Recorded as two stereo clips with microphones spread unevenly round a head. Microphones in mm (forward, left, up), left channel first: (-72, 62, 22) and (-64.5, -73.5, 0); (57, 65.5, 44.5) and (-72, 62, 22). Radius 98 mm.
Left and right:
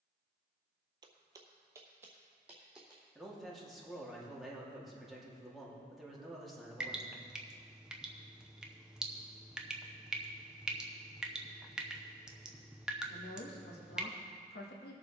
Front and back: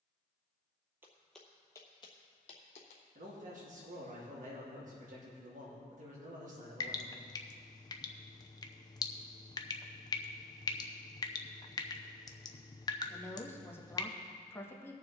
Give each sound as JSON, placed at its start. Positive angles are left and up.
{"t": 1.0, "sound": "footsteps", "azimuth_deg": -95, "distance_m": 1.1}
{"t": 3.1, "sound": "a man speaking", "azimuth_deg": -175, "distance_m": 2.5}
{"t": 6.8, "sound": "dripping", "azimuth_deg": -35, "distance_m": 0.7}
{"t": 13.1, "sound": "a woman speaking", "azimuth_deg": 75, "distance_m": 1.4}